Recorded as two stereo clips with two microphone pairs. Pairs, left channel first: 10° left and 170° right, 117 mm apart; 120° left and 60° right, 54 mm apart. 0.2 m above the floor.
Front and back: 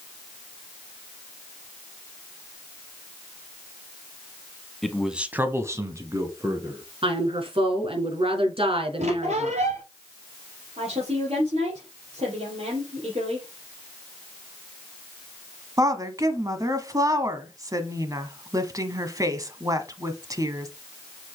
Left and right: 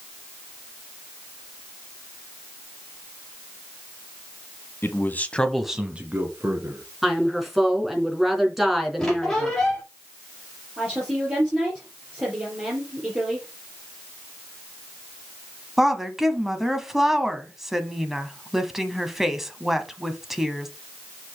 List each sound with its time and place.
4.8 s a man speaking: 95° left, 1.3 m; by 6.8 s 105° right, 2.5 m
7.0 s a woman speaking: 145° right, 3 m
9.0 s a squeak: 155° right, 4 m
10.8 s a woman speaking: 135° right, 4.5 m
15.8 s a woman speaking: 135° right, 1.2 m